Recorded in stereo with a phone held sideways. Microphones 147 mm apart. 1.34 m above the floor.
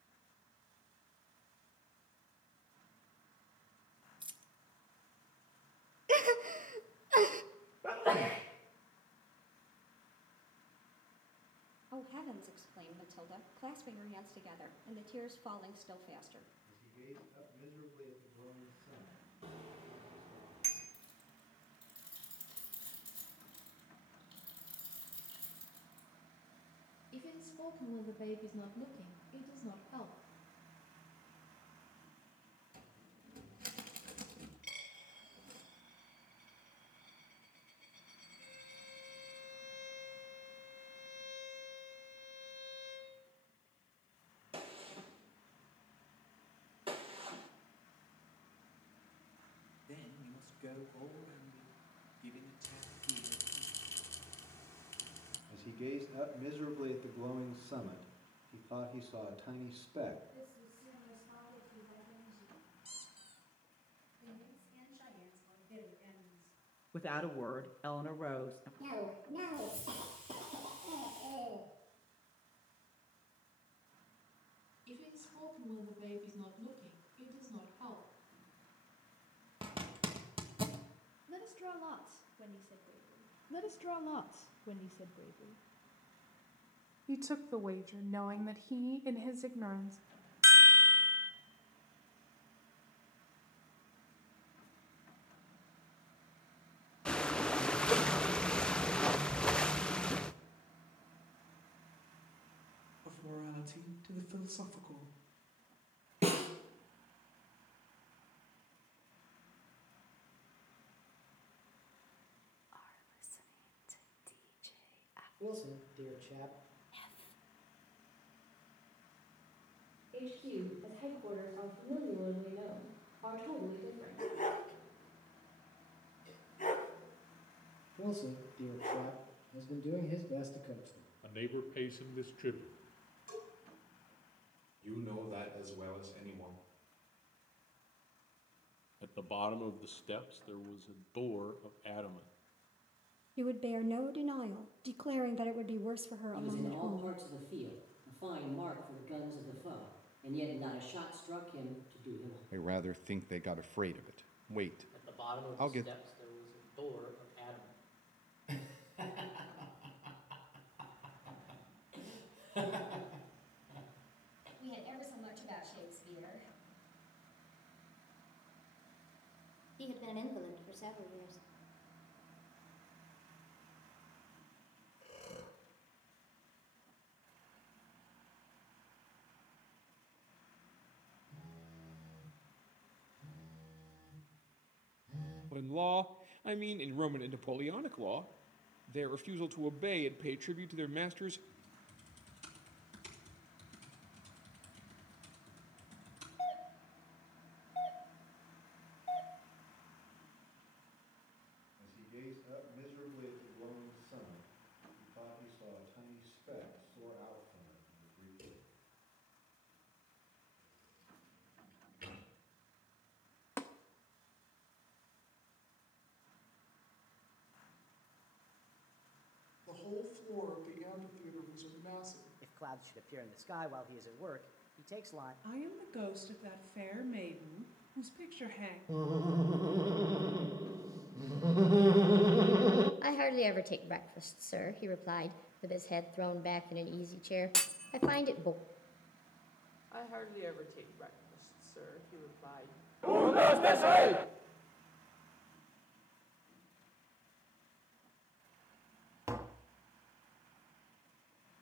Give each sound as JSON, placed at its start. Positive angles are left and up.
{"t": 4.2, "sound": "a dropped coin", "side_deg": -35, "distance_m": 0.7}
{"t": 6.1, "sound": "a gasp", "side_deg": -65, "distance_m": 0.6}
{"t": 7.8, "sound": "a sneeze", "side_deg": -15, "distance_m": 1.5}
{"t": 11.9, "sound": "a woman speaking", "side_deg": -35, "distance_m": 2.0}
{"t": 16.6, "sound": "a man speaking", "side_deg": -75, "distance_m": 10.0}
{"t": 19.4, "sound": "a bicycle bell", "side_deg": -45, "distance_m": 2.5}
{"t": 20.9, "sound": "keys jangling", "side_deg": -40, "distance_m": 4.0}
{"t": 27.1, "sound": "a woman speaking", "side_deg": 80, "distance_m": 1.8}
{"t": 32.7, "sound": "a cupboard door", "side_deg": -75, "distance_m": 1.8}
{"t": 34.6, "sound": "a dropped coin", "side_deg": -70, "distance_m": 4.0}
{"t": 38.4, "sound": "a violin", "side_deg": -70, "distance_m": 5.5}
{"t": 44.5, "sound": "a gunshot", "side_deg": -40, "distance_m": 1.5}
{"t": 49.9, "sound": "a man speaking", "side_deg": 85, "distance_m": 3.5}
{"t": 52.6, "sound": "a bell", "side_deg": 20, "distance_m": 0.9}
{"t": 55.5, "sound": "a man speaking", "side_deg": -45, "distance_m": 2.5}
{"t": 60.3, "sound": "a woman speaking", "side_deg": -90, "distance_m": 9.0}
{"t": 62.9, "sound": "a squeak", "side_deg": -40, "distance_m": 4.5}
{"t": 64.2, "sound": "a woman speaking", "side_deg": -85, "distance_m": 9.0}
{"t": 66.9, "sound": "a woman speaking", "side_deg": 15, "distance_m": 0.9}
{"t": 68.8, "sound": "a cough", "side_deg": -65, "distance_m": 2.5}
{"t": 74.9, "sound": "a woman speaking", "side_deg": -50, "distance_m": 8.0}
{"t": 79.6, "sound": "a zipper", "side_deg": -35, "distance_m": 1.7}
{"t": 81.3, "sound": "a woman speaking", "side_deg": -60, "distance_m": 2.5}
{"t": 83.5, "sound": "a woman speaking", "side_deg": 50, "distance_m": 0.7}
{"t": 87.1, "sound": "a woman speaking", "side_deg": -20, "distance_m": 1.0}
{"t": 90.4, "sound": "a chime", "side_deg": -20, "distance_m": 1.2}
{"t": 97.0, "sound": "breathing", "side_deg": 5, "distance_m": 0.6}
{"t": 103.0, "sound": "a woman speaking", "side_deg": -85, "distance_m": 2.5}
{"t": 106.2, "sound": "a snare drum", "side_deg": -50, "distance_m": 4.0}
{"t": 112.7, "sound": "whispering", "side_deg": 20, "distance_m": 1.1}
{"t": 115.4, "sound": "a man speaking", "side_deg": -65, "distance_m": 3.5}
{"t": 116.9, "sound": "whispering", "side_deg": 40, "distance_m": 1.0}
{"t": 120.1, "sound": "a woman speaking", "side_deg": -55, "distance_m": 4.5}
{"t": 124.2, "sound": "a dog barking", "side_deg": 70, "distance_m": 3.0}
{"t": 128.0, "sound": "a man speaking", "side_deg": 50, "distance_m": 2.5}
{"t": 131.2, "sound": "a man speaking", "side_deg": 70, "distance_m": 1.7}
{"t": 133.3, "sound": "a bell", "side_deg": -80, "distance_m": 8.0}
{"t": 134.8, "sound": "a man speaking", "side_deg": -60, "distance_m": 5.5}
{"t": 139.0, "sound": "a man speaking", "side_deg": 45, "distance_m": 0.9}
{"t": 143.4, "sound": "a woman speaking", "side_deg": -40, "distance_m": 1.2}
{"t": 146.3, "sound": "a man speaking", "side_deg": -55, "distance_m": 4.5}
{"t": 152.5, "sound": "a man speaking", "side_deg": -60, "distance_m": 0.5}
{"t": 154.9, "sound": "a man speaking", "side_deg": 30, "distance_m": 5.5}
{"t": 158.5, "sound": "laughter", "side_deg": -65, "distance_m": 5.0}
{"t": 164.6, "sound": "a woman speaking", "side_deg": -45, "distance_m": 7.0}
{"t": 169.8, "sound": "a woman speaking", "side_deg": 50, "distance_m": 2.5}
{"t": 175.0, "sound": "breathing", "side_deg": 55, "distance_m": 2.5}
{"t": 181.3, "sound": "a phone buzzing", "side_deg": -60, "distance_m": 8.5}
{"t": 185.5, "sound": "a man speaking", "side_deg": -55, "distance_m": 0.5}
{"t": 191.5, "sound": "typing on a keyboard", "side_deg": -55, "distance_m": 3.0}
{"t": 196.4, "sound": "a doorbell", "side_deg": 50, "distance_m": 1.1}
{"t": 201.8, "sound": "a man speaking", "side_deg": -55, "distance_m": 6.0}
{"t": 208.4, "sound": "a drawer", "side_deg": -85, "distance_m": 7.5}
{"t": 213.6, "sound": "tapping", "side_deg": 15, "distance_m": 0.9}
{"t": 219.7, "sound": "a woman speaking", "side_deg": 75, "distance_m": 3.5}
{"t": 222.4, "sound": "a man speaking", "side_deg": -20, "distance_m": 1.0}
{"t": 225.4, "sound": "a woman speaking", "side_deg": -80, "distance_m": 1.8}
{"t": 228.9, "sound": "laughter", "side_deg": -25, "distance_m": 1.2}
{"t": 233.0, "sound": "a woman speaking", "side_deg": 80, "distance_m": 1.0}
{"t": 237.5, "sound": "a clunk", "side_deg": 5, "distance_m": 0.5}
{"t": 239.9, "sound": "a woman speaking", "side_deg": 20, "distance_m": 2.5}
{"t": 243.0, "sound": "a shout", "side_deg": -15, "distance_m": 0.7}
{"t": 249.3, "sound": "tapping", "side_deg": -20, "distance_m": 0.7}